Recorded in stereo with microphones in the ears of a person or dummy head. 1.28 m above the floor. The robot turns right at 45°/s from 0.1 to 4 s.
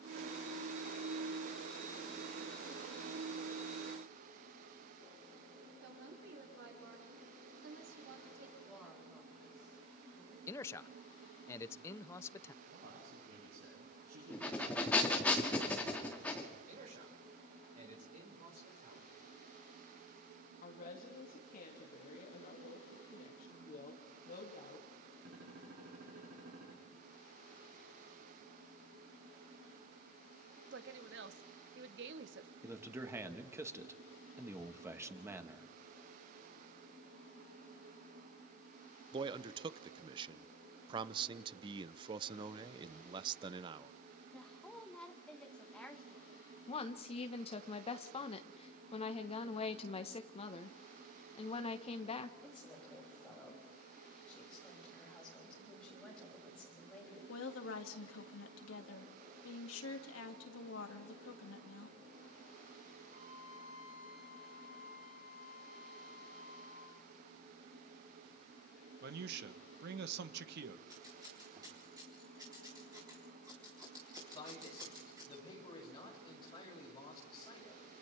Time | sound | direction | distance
5.8 | a woman speaking | 80° right | 7.5 m
8.6 | a man speaking | 5° right (ahead or behind) | 5.5 m
10.5 | a man speaking | 15° left (ahead or behind) | 0.6 m
12.6 | a man speaking | 55° right (ahead or behind) | 9 m
14.3 | breathing | 10° left (ahead or behind) | 2 m
16.7 | a man speaking | 45° right (ahead or behind) | 5.5 m
20.6 | a woman speaking | 50° left (ahead or behind) | 2.5 m
25.2 | a gunshot | 65° right (ahead or behind) | 8.5 m
30.7 | a woman speaking | 65° right (ahead or behind) | 1.1 m
32.6 | a man speaking | 20° right (ahead or behind) | 1.5 m
39.1 | a man speaking | 30° right (ahead or behind) | 0.6 m
44.3 | a woman speaking | 10° left (ahead or behind) | 1.7 m
46.7 | a woman speaking | 35° left (ahead or behind) | 1.3 m
52.4 | a woman speaking | 10° left (ahead or behind) | 7 m
57.3 | a woman speaking | 80° left | 2.5 m
63.1 | a flute | 65° left (ahead or behind) | 4.5 m
69.0 | a man speaking | 65° right (ahead or behind) | 1.1 m
70.9 | scissors | 20° right (ahead or behind) | 3.5 m
74.3 | a man speaking | 30° left (ahead or behind) | 7 m